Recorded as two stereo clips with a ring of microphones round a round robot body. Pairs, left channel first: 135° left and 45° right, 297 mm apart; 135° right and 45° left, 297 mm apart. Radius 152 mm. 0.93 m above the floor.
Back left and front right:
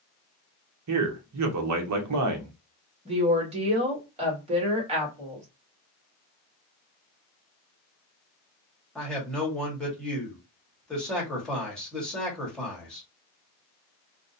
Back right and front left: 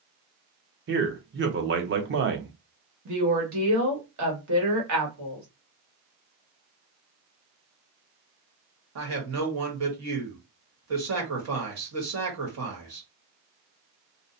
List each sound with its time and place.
0.9 s a man speaking: 10° right, 0.8 m
3.0 s a woman speaking: 25° left, 1.5 m
8.9 s a man speaking: 50° left, 1.3 m